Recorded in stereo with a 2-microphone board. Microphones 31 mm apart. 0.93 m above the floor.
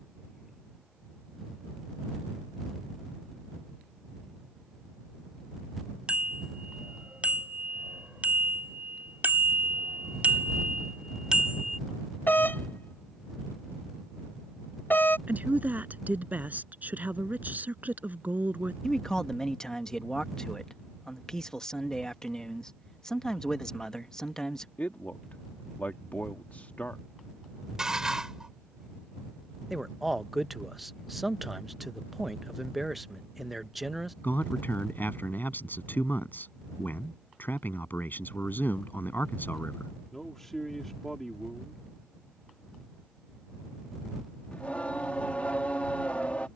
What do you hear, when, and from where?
6.1 s a bicycle bell: 35° right (ahead or behind); by 11.8 s 15° right (ahead or behind)
12.3 s a doorbell: 80° left
15.3 s a woman speaking: 60° right (ahead or behind)
18.8 s a man speaking: 20° left (ahead or behind)
24.8 s a man speaking: 65° left (ahead or behind)
27.8 s dishes clattering: 20° right (ahead or behind)
29.7 s a man speaking: 5° right (ahead or behind)
34.2 s a man speaking: 75° left (ahead or behind)
40.1 s a man speaking: 10° left (ahead or behind)
44.5 s singing: 45° left (ahead or behind)